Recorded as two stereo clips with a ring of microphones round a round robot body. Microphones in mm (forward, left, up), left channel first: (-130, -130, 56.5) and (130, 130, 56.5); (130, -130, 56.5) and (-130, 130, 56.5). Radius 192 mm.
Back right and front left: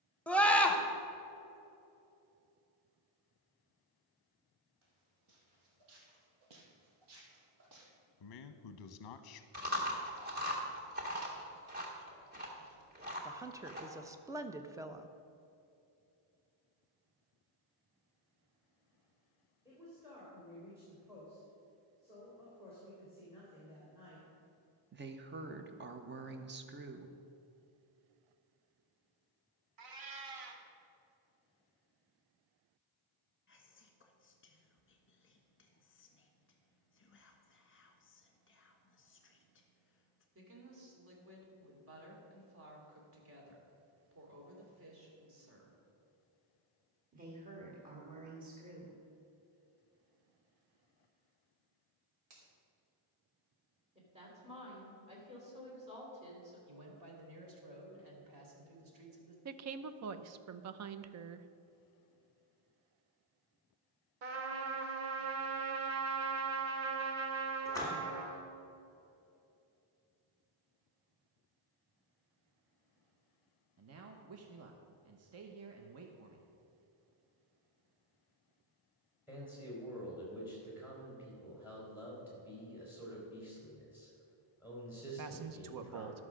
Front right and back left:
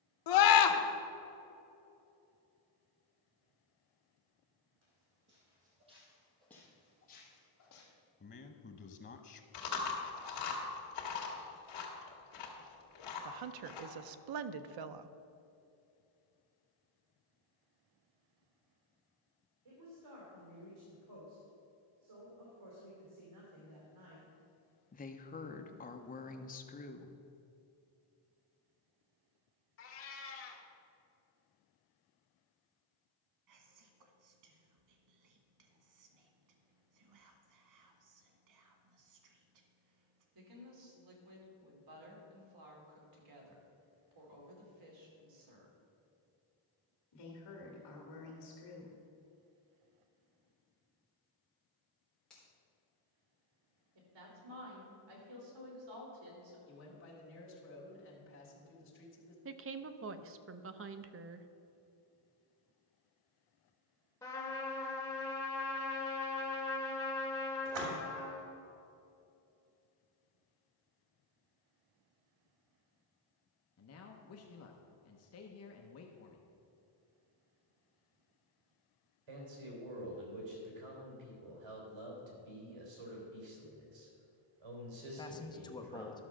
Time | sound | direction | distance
0.3 | a scream | 50° right | 1.0 m
4.8 | footsteps | 85° left | 3 m
8.2 | a man speaking | 105° right | 0.7 m
9.5 | chewing | 20° right | 1.9 m
13.2 | a woman speaking | 125° left | 0.6 m
19.6 | a woman speaking | 125° left | 3 m
24.9 | a woman speaking | 5° left | 0.8 m
29.8 | a cat meowing | 10° left | 1.2 m
33.5 | whispering | 170° left | 1.3 m
40.4 | a woman speaking | 100° left | 2.5 m
47.1 | a woman speaking | 20° right | 2 m
52.3 | a finger snap | 45° left | 3.5 m
54.0 | a woman speaking | 120° left | 3.5 m
56.7 | a man speaking | 15° left | 3 m
59.5 | a woman speaking | 85° left | 0.6 m
64.2 | a trumpet | 35° left | 1.3 m
67.7 | a splash | 145° left | 2.5 m
73.8 | a man speaking | straight ahead | 0.9 m
79.3 | a man speaking | 130° left | 4 m
85.2 | a man speaking | 30° left | 0.9 m